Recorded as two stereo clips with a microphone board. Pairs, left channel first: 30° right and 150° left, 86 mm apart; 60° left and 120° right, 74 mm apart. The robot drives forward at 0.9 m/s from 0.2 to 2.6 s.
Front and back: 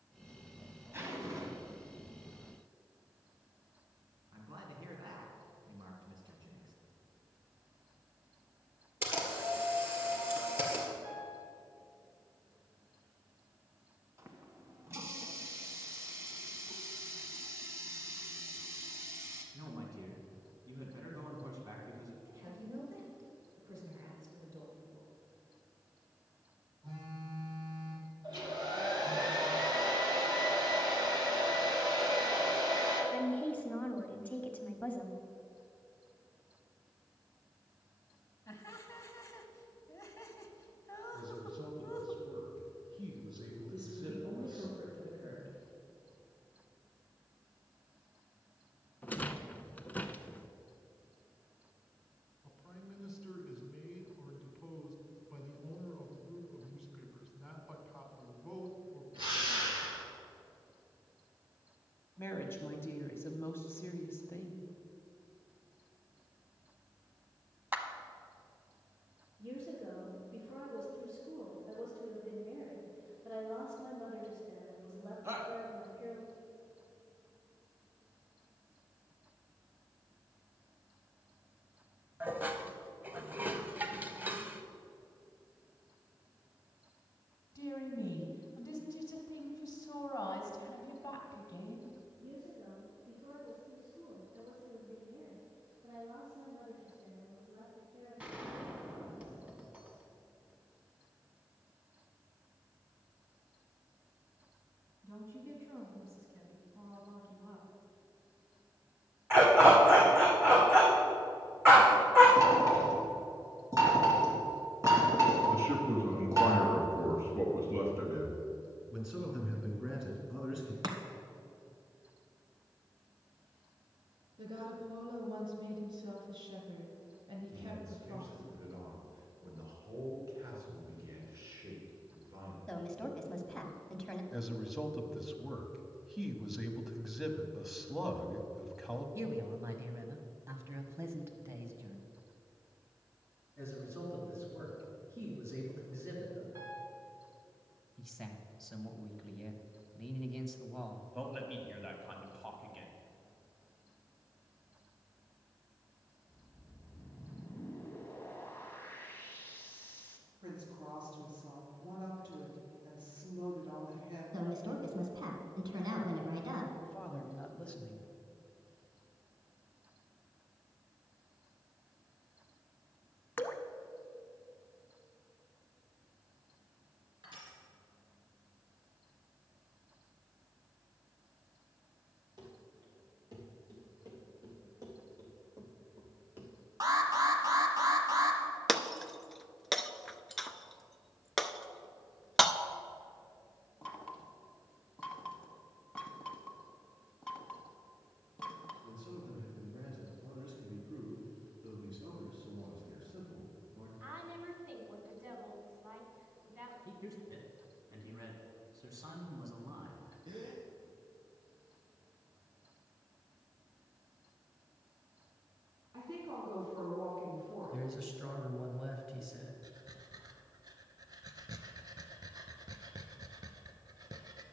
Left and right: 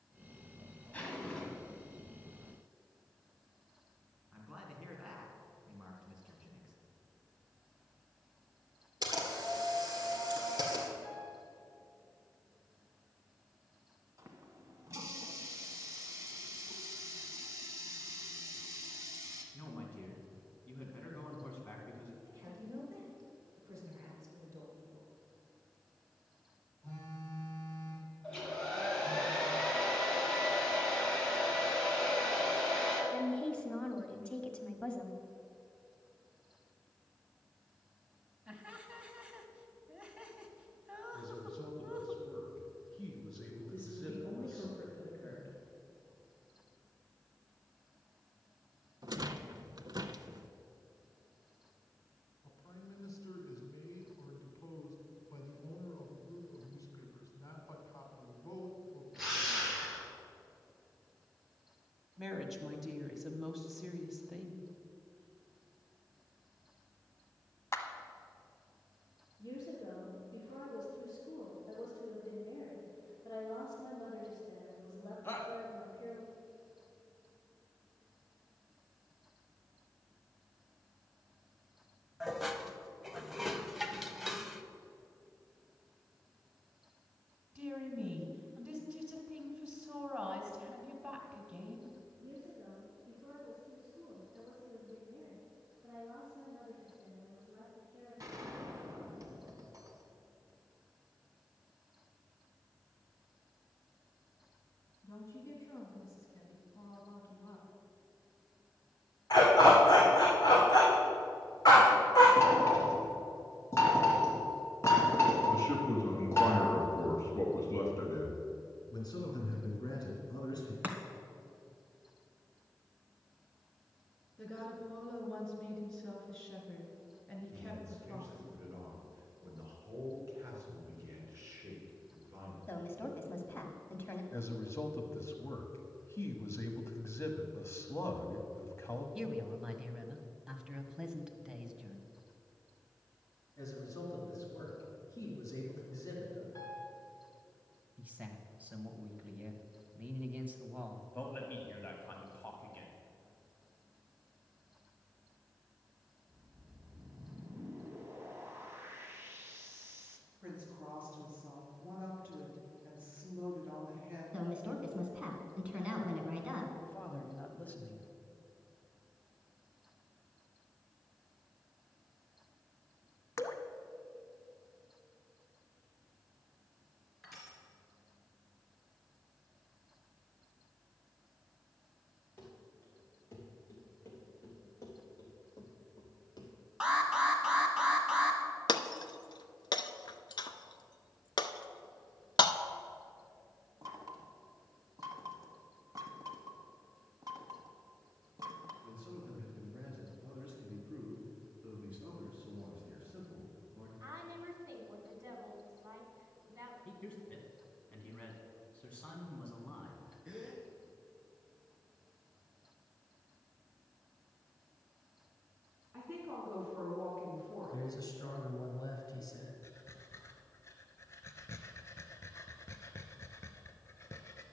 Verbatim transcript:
I'm glad to hear that, remarked Mister Jinx. No, my dear. You had better go on horseback because... How do you know that? The prisoner asked with a dull giggle. Let me hasten onward and take it to my bosom. As a result of this work, he was able to exhibit... This was the only comfort for the Colonel. A prime minister is made or deposed by the owner of a group of newspapers, not by popular vote or... Marriage, my dear, is a most serious thing. Years ago, before I was through school, I was to have been married, but I lost my mother just then and was left to care of my parents. Dearie me, and isn't it a thing for sore eyes to have you back again? Years ago, before I was through school, I was to have been married, but I lost my mother just then and was left to care of my Don't you get drunk, Missus Kelly, or I'll lock you up. The ship was on fire, of course, what was left of it. When some of them have been granted, others can... The god Apollo once made himself his shepherd, and he, he kept the flock. Scarcely put it on when the whole castle began to shake with violence. So Miss Dorcas must pack and turn... As a result of this work, he was able to exhibit the slug of Cal... Here we are, my dear Emma, after a pleasant day's journey. As a result of this work, he was able to exhibit the... He sat somewhat weakly yet, leaning against the wall. Don't let me hear that kind of talk again. Prince crossed himself, went up to it, and smote it on the head. So Miss Dorcas must pack and turn out whenever I die. Father, not listening. When some of them have been granted, others can be proved, though these others, so long as they are simple, are... I never think what the devil looks like without... Here's a bit. And he read, Sir Simon was alive. I think I'll go for a walk in the forest. There's a stronger one left, he said.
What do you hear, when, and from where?
0.9 s a zipper: 115° left, 1.7 m; by 1.8 s 140° left, 2 m
4.3 s a man speaking: 160° left, 2.5 m
9.0 s a camera shutter: 150° right, 1.8 m
11.0 s a piano: 85° left, 2.5 m
14.2 s a running tap: 160° right, 1.3 m
19.5 s a man speaking: 125° left, 2 m
22.2 s a woman speaking: 165° right, 3 m
26.8 s a phone buzzing: 130° left, 4 m
28.2 s a hair dryer: 135° left, 2 m
33.1 s a woman speaking: 5° left, 1.0 m
38.5 s laughter: 60° right, 1.3 m
41.1 s a man speaking: 140° left, 3 m
43.7 s a woman speaking: 120° left, 4 m
49.0 s a rattle: 100° right, 0.6 m
52.4 s a man speaking: 70° left, 1.9 m
59.1 s a drill: 150° left, 4.5 m
62.2 s a woman speaking: 40° right, 1.1 m
67.7 s a clap: 90° left, 1.0 m
69.4 s a woman speaking: 95° left, 4.5 m
75.2 s a shout: 105° left, 1.5 m
82.2 s dishes clattering: 160° left, 0.7 m
87.5 s a woman speaking: 65° right, 2.0 m
92.2 s a woman speaking: 175° left, 3 m
98.2 s a gunshot: 140° right, 1.5 m
105.0 s a woman speaking: 100° left, 1.9 m
109.3 s a dog barking: 90° left, 4 m
112.4 s knocking: 105° left, 2.5 m
115.5 s a man speaking: 100° left, 2.5 m
118.9 s a man speaking: 70° left, 3.5 m
120.8 s chopping: 175° left, 1.1 m
124.4 s a woman speaking: 140° left, 2.5 m
127.5 s a man speaking: 170° right, 3 m
132.7 s a woman speaking: 45° left, 1.3 m
134.3 s a man speaking: 65° left, 1.1 m
139.2 s a man speaking: 170° left, 1.1 m
143.6 s a man speaking: 100° left, 3 m
146.6 s a piano: 100° left, 1.9 m
148.0 s a man speaking: 110° right, 1.0 m
151.1 s a man speaking: 70° left, 1.5 m
156.3 s a whoosh: 80° right, 1.1 m
160.4 s a woman speaking: 175° left, 3.5 m
164.3 s a woman speaking: 170° left, 1.9 m
166.7 s a man speaking: 25° left, 1.2 m
173.4 s dripping: 30° left, 0.6 m
177.2 s crushing: 145° left, 3 m
182.4 s running footsteps: 120° left, 4.5 m; by 186.5 s 85° left, 2.5 m
186.8 s an alarm: 165° left, 1.4 m
188.7 s breaking glass: 60° left, 0.5 m
193.8 s knocking: 105° right, 1.1 m
198.8 s a man speaking: 170° left, 3.5 m
204.0 s a woman speaking: 150° right, 2 m
206.8 s a man speaking: 125° left, 2.5 m
210.2 s a gasp: 160° left, 1.9 m
215.9 s a woman speaking: straight behind, 3 m
217.7 s a man speaking: 70° left, 2.5 m
219.6 s breathing: 110° left, 0.8 m